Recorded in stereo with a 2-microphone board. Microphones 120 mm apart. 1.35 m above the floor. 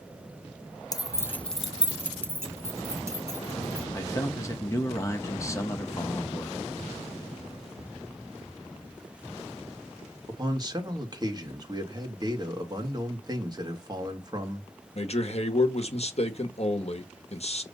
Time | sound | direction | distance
0.9 | keys jangling | 30° left (ahead or behind) | 0.5 m
3.9 | a man speaking | 25° left (ahead or behind) | 1.4 m
10.3 | a man speaking | 30° right (ahead or behind) | 1.8 m
14.9 | a man speaking | 55° left (ahead or behind) | 1.2 m